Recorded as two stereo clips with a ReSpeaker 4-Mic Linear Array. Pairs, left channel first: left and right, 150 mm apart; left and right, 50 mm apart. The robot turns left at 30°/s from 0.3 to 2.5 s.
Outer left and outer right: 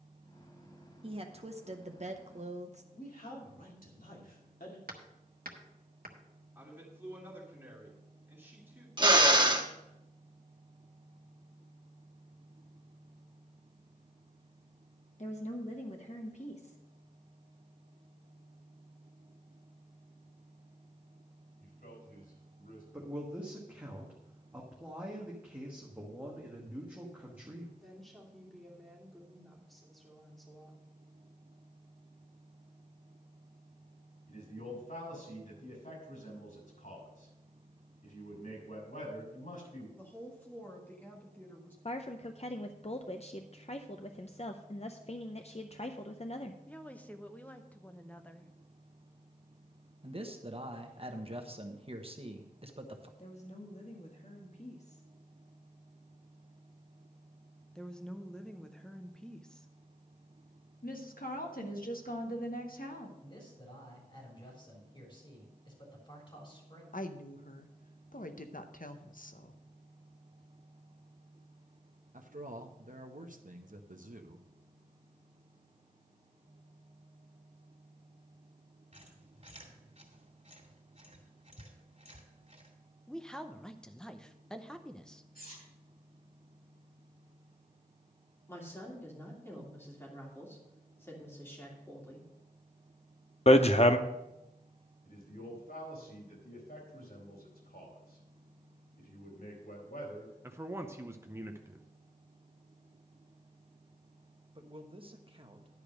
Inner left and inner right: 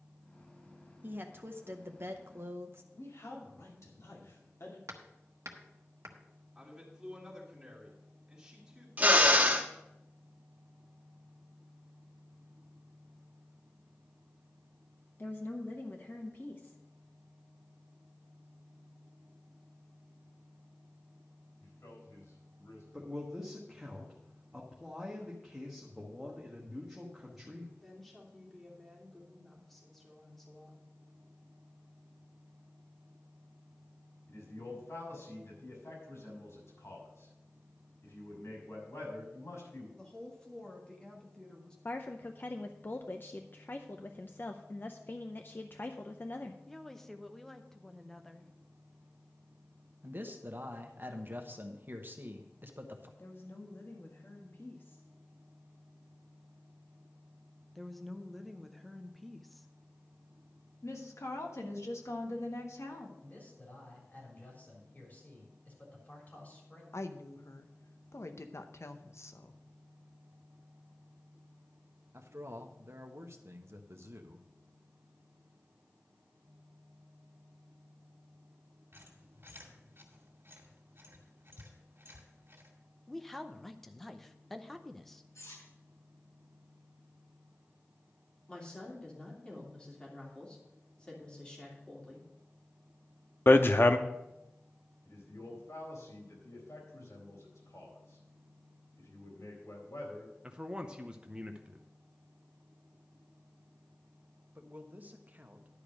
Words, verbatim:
He had twisted the bedclothes. We have a right to life, and... Out of it flew another canary, and she too fell. There was no living with her in peace. But will this account apply in the case of the one in a neutral country? Then shall he be a man good enough, said Sir Lancelot. It is the old fallacy that the effect resembles its cause. If you would make wet weather, you must be... The whole floor of the amphitheater was... Far from coquetting with Boldwood, she had trifled with himself, and thus feigning that she had trifled with another. We always say what we like to one another. And this that I, Adam Jeffson, here see, is but the... There was no living with her in peace. There was no living with her in peace. Missus Carleton has just gone to the next town. This that I, Adam Jeffson, here see, is but the far-tossed spring. I knew her, though I did not tell him so. After all, there are worse things at the zoo. We have a right to life and happiness. My son does not know Missus Van Raffles, said Missus Shedd coldly. Bedham. It is the old fallacy that the effect resembles its cause. If you would make wet weather... And for once he was communicative. But will this account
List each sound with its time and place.
1.0 s a woman speaking: 50° right, 0.7 m; by 2.8 s 95° right, 0.7 m
2.9 s a man speaking: 70° left (ahead or behind), 2.5 m
4.9 s hammering: 75° right (ahead or behind), 1.2 m
6.5 s a man speaking: 15° right (ahead or behind), 3 m
9.0 s a drill: 30° right (ahead or behind), 0.9 m
15.2 s a woman speaking: 50° left (ahead or behind), 1.2 m
21.6 s a man speaking: 75° left (ahead or behind), 5 m
22.9 s a man speaking: 10° right (ahead or behind), 1.5 m
27.8 s a woman speaking: centre (ahead or behind), 3 m
34.3 s a man speaking: 60° left (ahead or behind), 6 m
40.0 s a woman speaking: 15° left (ahead or behind), 1.5 m
41.9 s a woman speaking: 45° left (ahead or behind), 0.5 m
46.7 s a woman speaking: 10° left (ahead or behind), 0.7 m
50.0 s a man speaking: 40° right (ahead or behind), 1.2 m
53.2 s a woman speaking: 50° left (ahead or behind), 1.6 m
57.8 s a woman speaking: 5° left (ahead or behind), 0.8 m
60.8 s a woman speaking: 70° left (ahead or behind), 1.5 m
63.2 s a man speaking: 35° left (ahead or behind), 3.5 m
66.9 s a woman speaking: 65° left (ahead or behind), 0.7 m
72.1 s a man speaking: 60° right (ahead or behind), 0.9 m
78.9 s a squeak: 50° right (ahead or behind), 2 m
83.1 s a man speaking: 5° left (ahead or behind), 0.7 m
85.3 s cutlery clinking: 85° left, 5.5 m
88.5 s a woman speaking: 15° left (ahead or behind), 3 m
93.5 s hammering: 45° left (ahead or behind), 0.6 m
95.0 s a man speaking: 90° left, 4 m
100.4 s a man speaking: 15° right (ahead or behind), 0.6 m
104.5 s a man speaking: 35° right (ahead or behind), 1.2 m